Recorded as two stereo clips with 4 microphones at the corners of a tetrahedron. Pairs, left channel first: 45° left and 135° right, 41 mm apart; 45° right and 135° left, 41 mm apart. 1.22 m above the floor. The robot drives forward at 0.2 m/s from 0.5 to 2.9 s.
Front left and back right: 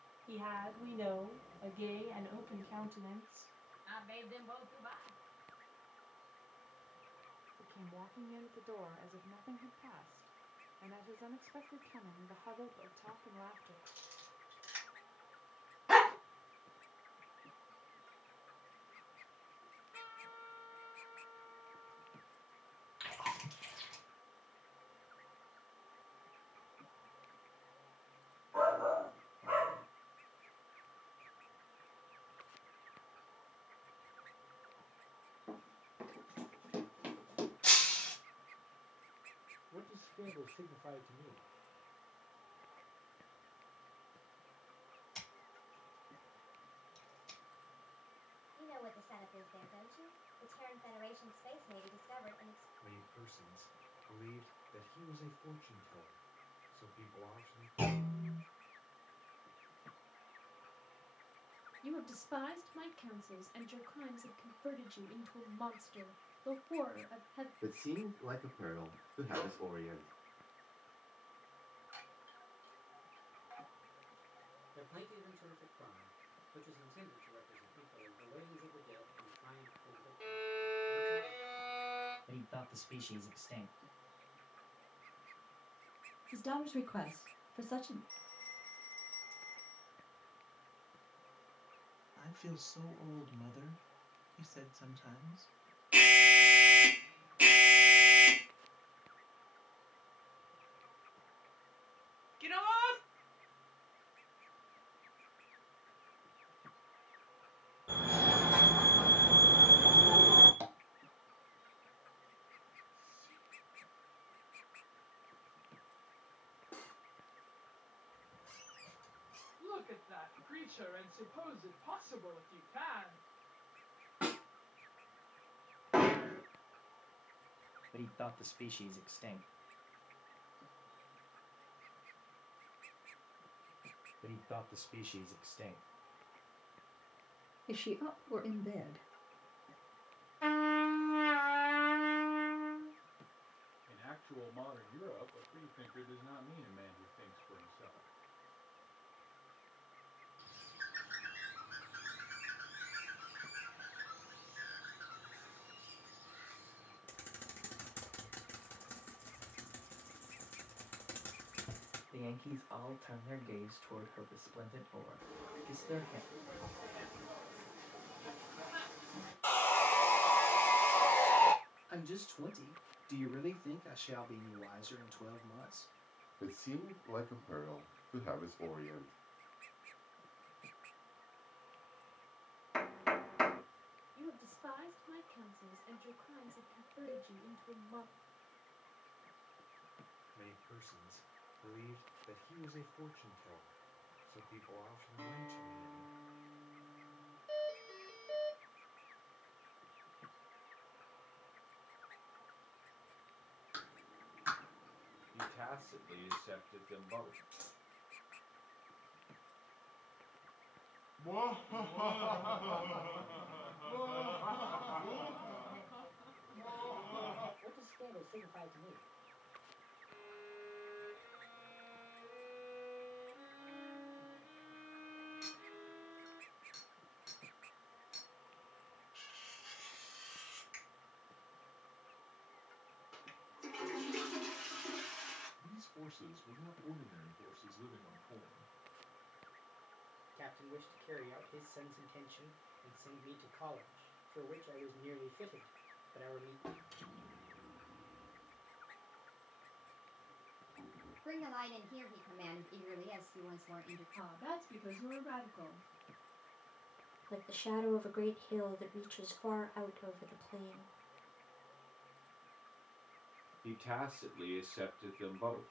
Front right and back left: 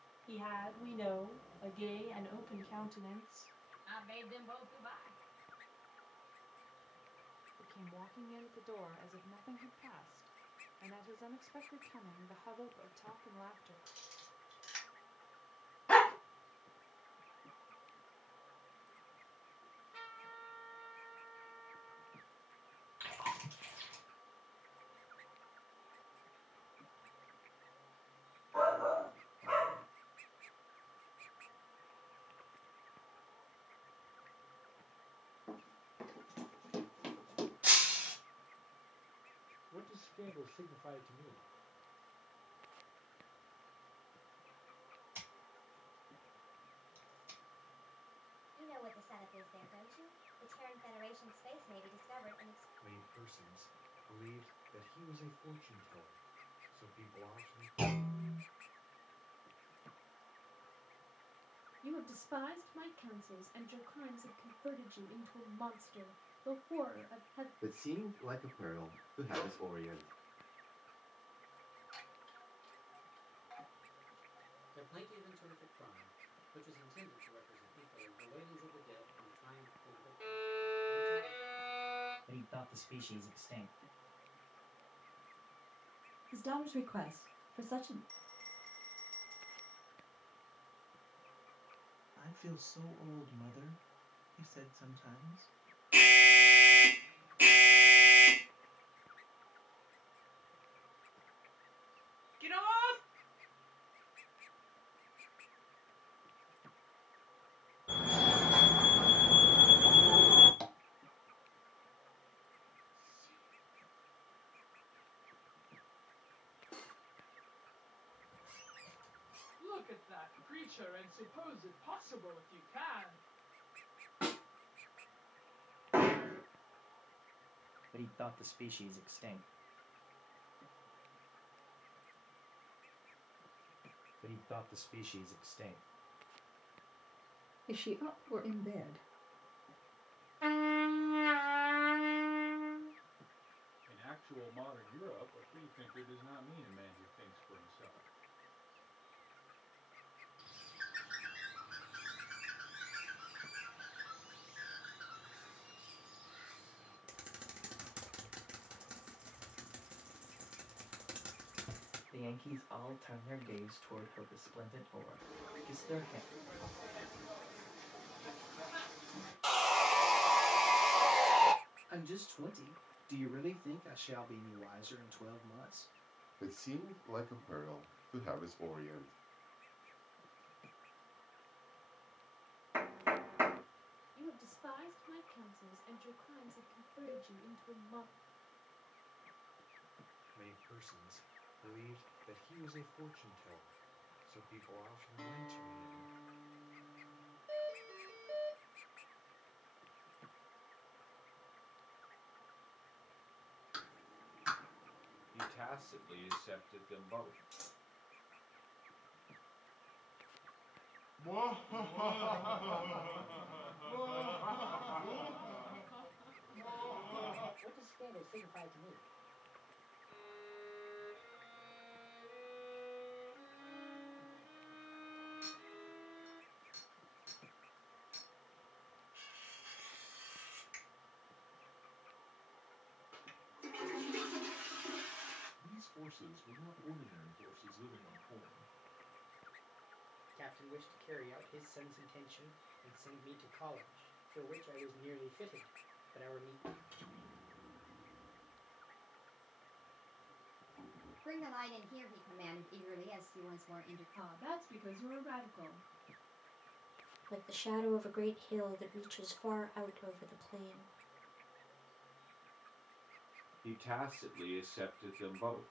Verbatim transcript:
He had, we know, a gay and open countenance. I bade them both goodbye. He came walking in at the door as if nothing had passed, and at his unexpected coming the hubbub of talk and laughter. What does scandal signify to me? You know what the setup is there, don't you? The Terran Federation Space Navy discovered an ex- Many persons believed that he was a fortune teller, so people often... You have despised my counsels, and your crimes have converted you into a monster, the horror of heaven. But seemed like a pearl to Hadis Orient. A plaintive and terrific crime, which is intended to represent equally the wailings of the dead and the triumph of the victim. But he thought the species extinct. His daughter's request for such an... I feel so old, Mother, he said sometimes. Get off! Look at that creature and suppose it possible if you can. But he thought the species extinct. But he thought the species extinct. Is she up or in bed? In actual modern Europe, a freethinker does not mean a man who thinks for himself. The Yankees all turn their gaze toward her resplendent aura, kiss their hands. I'm just twenty. Do you really think I shall be any wiser in twelve months? It seemed like a pearl to Hadis Orient. You have despised my counsels, and your crimes have converted you into a monk. Many persons believed that he was a fortune teller, so people often went to him. He tacitly accepted them both. What does scandal signify to me? These horses were not ordinary horses living on corn. Captain wished to carry out his son's intention and send me to college, for which I was nearly fitted, but our meet... Bring the light in here, he commanded eagerly as he once more entered. Ah, that's because you're a radical. Like the shadow of a great hill that reaches far out over the plain. He tacitly accepted them both.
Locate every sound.
0.3 s a woman speaking: 110° right, 1.0 m; by 3.5 s 130° right, 1.2 m
3.9 s a woman speaking: 175° right, 2.5 m
7.6 s a woman speaking: 145° right, 0.5 m
13.9 s a camera shutter: 155° right, 2 m
15.9 s a dog barking: 70° right, 0.6 m
19.6 s a trumpet: 155° right, 1.8 m
23.0 s chewing: 145° left, 1.2 m
28.5 s a shout: 155° right, 0.9 m
35.5 s running footsteps: 115° right, 1.3 m; by 37.5 s 165° right, 1.9 m
37.6 s breaking glass: 95° left, 0.8 m
39.7 s a man speaking: 160° right, 0.9 m
45.1 s scissors: 125° left, 1.1 m
48.6 s a woman speaking: 35° left, 0.9 m
52.8 s a man speaking: 75° left, 0.9 m
57.8 s a clunk: 165° right, 2.5 m
61.8 s a woman speaking: 140° left, 0.9 m
67.6 s a man speaking: straight behind, 1.4 m
69.3 s a microwave: 140° right, 0.6 m
71.9 s a chime: 145° right, 1.9 m
74.8 s a man speaking: 130° right, 1.7 m
80.2 s a violin: 170° left, 1.0 m
82.3 s a man speaking: 135° left, 1.2 m
86.3 s a woman speaking: 105° left, 0.8 m
88.1 s a bell: 20° left, 1.0 m
92.2 s a woman speaking: 140° left, 0.7 m
95.9 s an alarm: 175° left, 0.6 m
102.4 s a shout: 155° left, 0.8 m
107.9 s a fire alarm: straight behind, 1.8 m
110.6 s tapping: 125° right, 0.5 m
112.9 s whispering: 175° right, 2 m
116.7 s cutlery clinking: 10° left, 0.7 m
118.1 s a squeak: 95° left, 1.4 m
119.6 s a woman speaking: straight behind, 1.5 m
124.2 s a snare drum: straight behind, 2 m
125.9 s hammering: 155° left, 0.7 m
127.9 s a man speaking: 95° left, 0.5 m
134.2 s a man speaking: 170° right, 0.6 m
137.7 s a woman speaking: 100° left, 0.5 m
140.4 s a trumpet: 100° left, 1.3 m
143.9 s a man speaking: 45° left, 0.8 m
150.4 s a bird: 165° right, 0.6 m
157.1 s typing on a keyboard: 70° left, 0.6 m
162.1 s a man speaking: 160° right, 1.8 m
165.2 s frying: 135° right, 1.5 m
169.4 s sawing: 50° left, 0.5 m
171.9 s a man speaking: 95° left, 1.0 m
176.4 s a man speaking: 35° left, 0.7 m
182.7 s knocking: 120° left, 0.6 m
184.2 s a woman speaking: 155° right, 1.1 m
187.1 s a cowbell: 105° left, 1.5 m
190.3 s a man speaking: 60° left, 0.8 m
195.2 s a guitar: 135° right, 1.5 m
197.5 s a doorbell: 120° left, 1.0 m
203.7 s a clap: 155° right, 1.9 m
205.3 s a man speaking: 135° right, 0.8 m
207.5 s scissors: 155° right, 0.7 m
211.2 s laughter: 5° left, 0.6 m
217.6 s a man speaking: 170° right, 1.9 m
220.1 s a violin: 165° right, 1.5 m
225.4 s a clink: 140° left, 1.1 m
229.1 s cutlery clinking: 135° left, 0.9 m
230.7 s a finger snap: straight behind, 1.8 m
233.1 s a toilet flushing: 140° left, 1.2 m
235.6 s a man speaking: 145° left, 1.0 m
240.4 s a man speaking: 165° right, 1.2 m
246.6 s a drawer: 130° left, 1.1 m
251.2 s a woman speaking: 175° left, 0.7 m
254.2 s a woman speaking: 115° left, 1.0 m
257.3 s a woman speaking: 45° left, 0.6 m
263.6 s a man speaking: 170° left, 1.1 m